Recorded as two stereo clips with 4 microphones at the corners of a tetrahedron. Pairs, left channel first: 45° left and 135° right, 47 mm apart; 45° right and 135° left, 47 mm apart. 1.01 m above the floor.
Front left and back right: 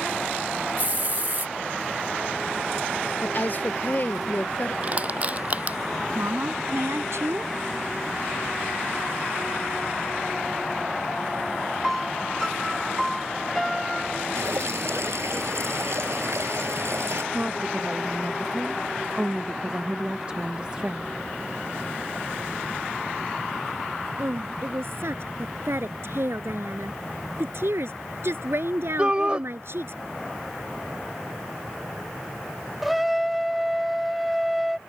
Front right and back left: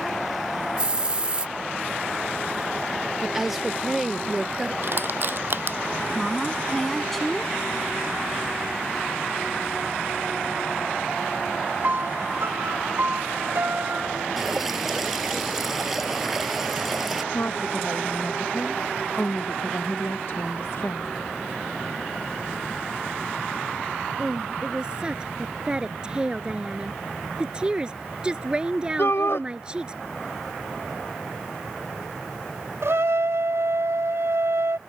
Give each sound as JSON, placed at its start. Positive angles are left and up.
{"t": 0.8, "sound": "a hiss", "azimuth_deg": -160}
{"t": 3.2, "sound": "a woman speaking", "azimuth_deg": 60}
{"t": 4.8, "sound": "crushing", "azimuth_deg": 170}
{"t": 6.2, "sound": "a woman speaking", "azimuth_deg": -130}
{"t": 11.8, "sound": "a piano", "azimuth_deg": 135}
{"t": 14.4, "sound": "dripping", "azimuth_deg": -140}
{"t": 17.3, "sound": "a woman speaking", "azimuth_deg": -70}
{"t": 24.2, "sound": "a woman speaking", "azimuth_deg": -155}
{"t": 29.0, "sound": "a shout", "azimuth_deg": -65}
{"t": 32.8, "sound": "a trumpet", "azimuth_deg": 140}